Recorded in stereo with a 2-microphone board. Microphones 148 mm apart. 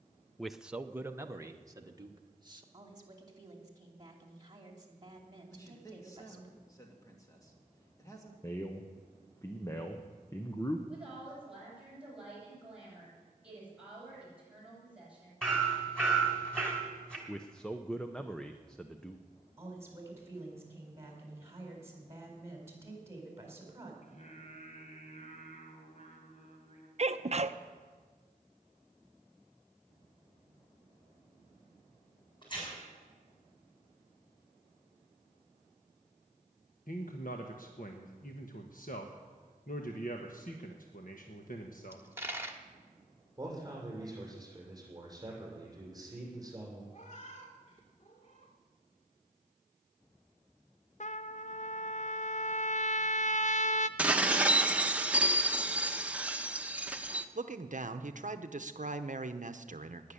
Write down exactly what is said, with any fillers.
With so good a memory, said the Duke. All his wicked feelings came back, and he hired some bad men I to should take think David by so, storm. said the princess. It hasn't... Male, female, in group. With all its laughter and delight and glamour, it is our eternal possession. With so good a memory, said the Duke. All his wicked feelings came back, and he hired some bad men to take David by surprise. King could not have explained, even to himself, nor did he ever seek an explanation within himself. Both found the resources for this war separately to exceed the sum of... Looking down, he tried to descry Mary Nestor in her cave.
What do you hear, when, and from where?
0.4 s a man speaking: 5° left (ahead or behind), 0.6 m; by 2.6 s 30° right (ahead or behind), 1.6 m
2.7 s a woman speaking: 25° right (ahead or behind), 2.5 m
5.5 s a man speaking: 25° left (ahead or behind), 2.5 m
8.4 s a man speaking: 20° left (ahead or behind), 0.9 m
10.9 s a woman speaking: 5° right (ahead or behind), 8.5 m
15.4 s hammering: 5° left (ahead or behind), 3 m
17.3 s a man speaking: 5° left (ahead or behind), 0.7 m
19.6 s a woman speaking: 15° right (ahead or behind), 4.5 m
24.0 s singing: 50° left (ahead or behind), 3.5 m
27.0 s a sneeze: 45° right (ahead or behind), 0.6 m
32.4 s tearing paper: 30° left (ahead or behind), 7 m
36.9 s a man speaking: 65° left (ahead or behind), 1.2 m
41.9 s a dropped coin: 15° right (ahead or behind), 1.2 m
43.4 s a man speaking: 25° right (ahead or behind), 6 m
46.9 s a cat meowing: 55° left (ahead or behind), 2 m
51.0 s a trumpet: 55° left (ahead or behind), 0.5 m
54.0 s dishes clattering: 10° right (ahead or behind), 0.8 m
57.4 s a man speaking: 55° right (ahead or behind), 0.9 m